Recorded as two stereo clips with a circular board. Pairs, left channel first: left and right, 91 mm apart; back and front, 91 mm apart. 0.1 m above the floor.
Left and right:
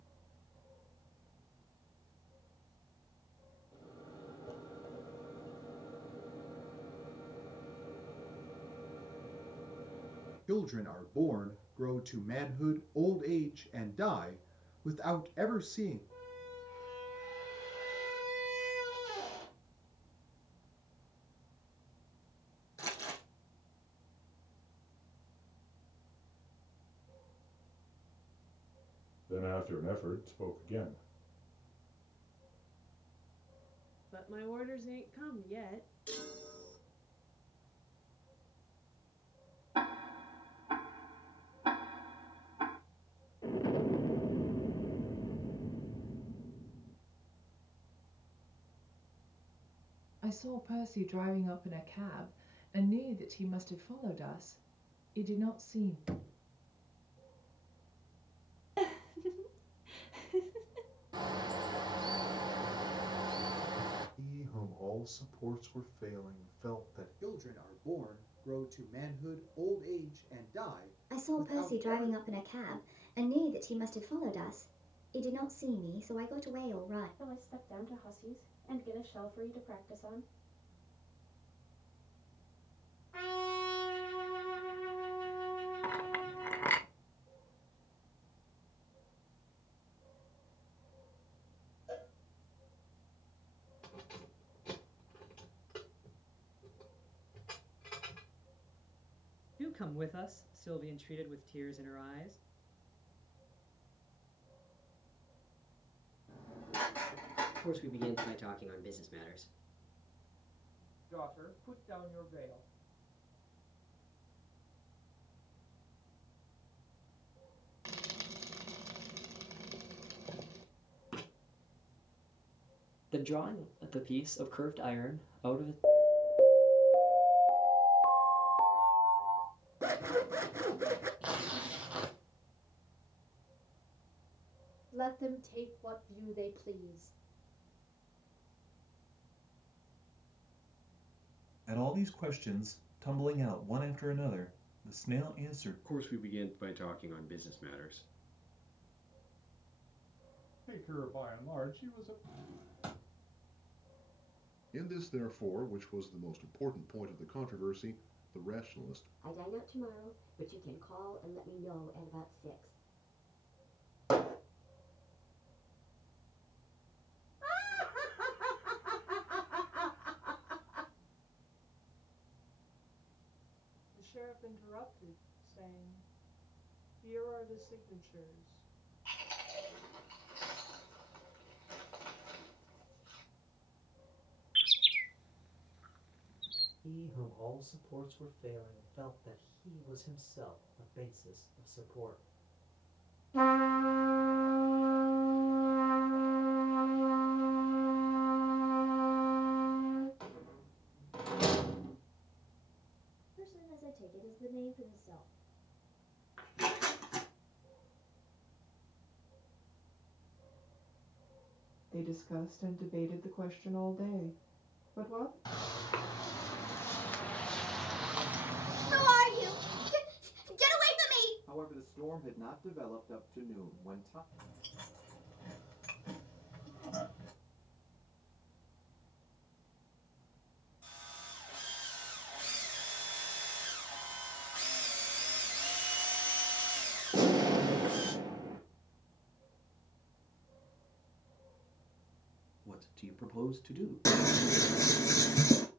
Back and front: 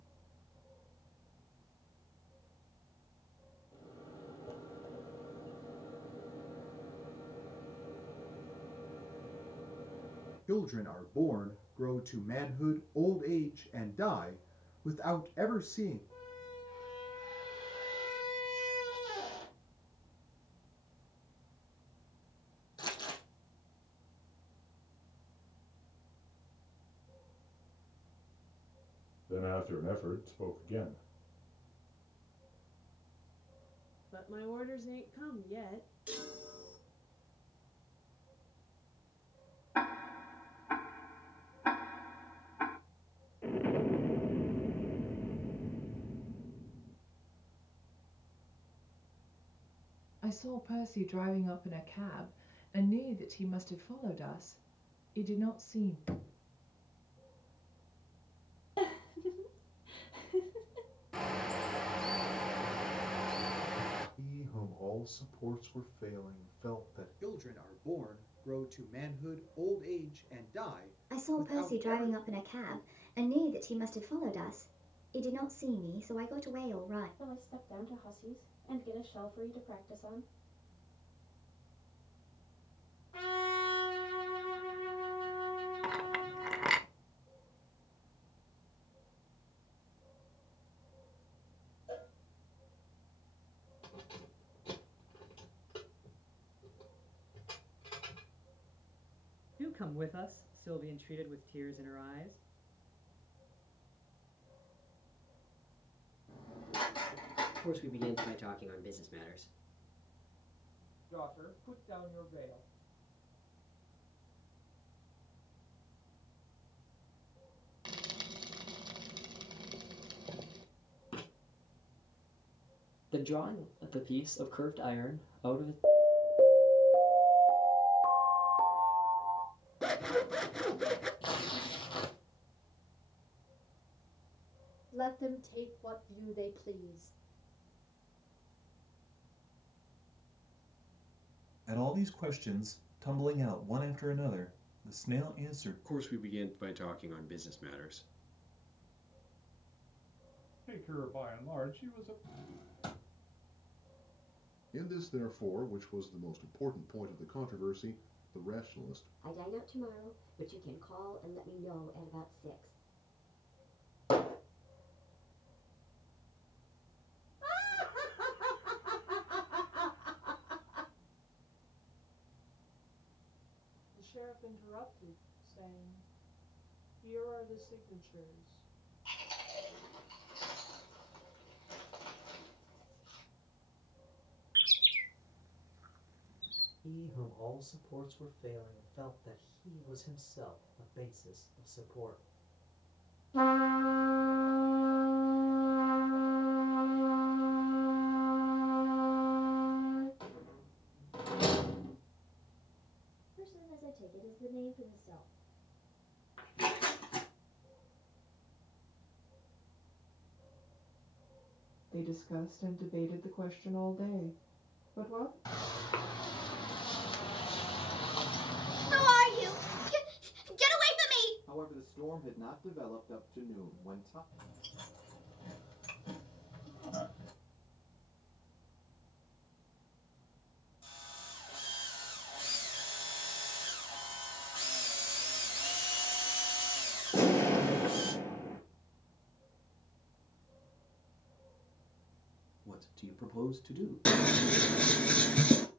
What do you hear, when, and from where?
3.7 s a microwave: 135° left, 2.5 m
10.5 s a man speaking: 175° right, 1.3 m
16.1 s a squeak: 145° left, 3.5 m
22.8 s crumpling: 145° left, 5 m
29.3 s a man speaking: 145° left, 3.5 m
34.1 s a woman speaking: 165° left, 1.6 m
36.1 s a chime: 45° left, 1.2 m
39.8 s ticking: 110° right, 1.2 m
43.4 s an explosion: 115° left, 0.7 m
50.2 s a woman speaking: 135° right, 2 m
56.1 s knocking: 150° right, 0.7 m
58.8 s a giggle: 175° right, 1.2 m
61.1 s a bird: 100° right, 0.9 m
64.2 s a man speaking: straight behind, 4 m
67.2 s a man speaking: 85° right, 1.8 m
71.1 s a woman speaking: 50° right, 1.6 m
77.2 s a woman speaking: 150° left, 4.5 m
83.1 s a trumpet: 165° left, 2 m
85.8 s a clink: 80° left, 0.7 m
91.9 s a cowbell: straight behind, 4 m
93.8 s keys jangling: 165° left, 6 m
99.6 s a man speaking: 15° right, 1.2 m
106.3 s dishes clattering: 160° left, 3 m
107.6 s a man speaking: 165° left, 1.8 m
111.1 s a woman speaking: 165° left, 5 m
117.8 s frying: 30° right, 1.2 m
121.1 s writing: straight behind, 5.5 m
123.1 s a man speaking: 170° left, 2.5 m
125.8 s an alarm: 5° left, 1.6 m
129.8 s scissors: 100° right, 0.9 m
131.2 s tearing paper: 165° right, 1.3 m
134.9 s a woman speaking: 140° right, 2.5 m
141.7 s a man speaking: 40° right, 1.6 m
145.8 s a man speaking: 80° left, 1.1 m
150.7 s a man speaking: 120° left, 1.9 m
152.2 s a drawer: 165° right, 2 m
154.7 s a man speaking: 175° left, 1.7 m
159.2 s a woman speaking: 145° left, 4.5 m
164.1 s hammering: 175° right, 4.5 m
167.4 s laughter: 170° left, 5 m
173.9 s a woman speaking: 150° left, 5.5 m
179.1 s chewing: 160° left, 4.5 m
184.6 s a bird: 10° right, 0.6 m
186.8 s a man speaking: 160° right, 3 m
193.3 s a trumpet: 160° left, 3 m
200.2 s a rattle: 175° left, 3.5 m
203.4 s a woman speaking: 145° left, 5 m
206.4 s tearing paper: 175° right, 4.5 m
211.9 s a woman speaking: 175° left, 4.5 m
215.4 s footsteps: 135° left, 2.5 m; by 219.9 s 115° right, 1.6 m
218.9 s a shout: 100° right, 1.4 m
221.5 s a man speaking: straight behind, 3 m
224.3 s chewing: 155° left, 6 m
230.8 s a drill: 165° left, 4.5 m
237.1 s an explosion: 130° right, 2.0 m
242.7 s a man speaking: 165° left, 1.9 m
244.1 s scissors: 110° left, 0.8 m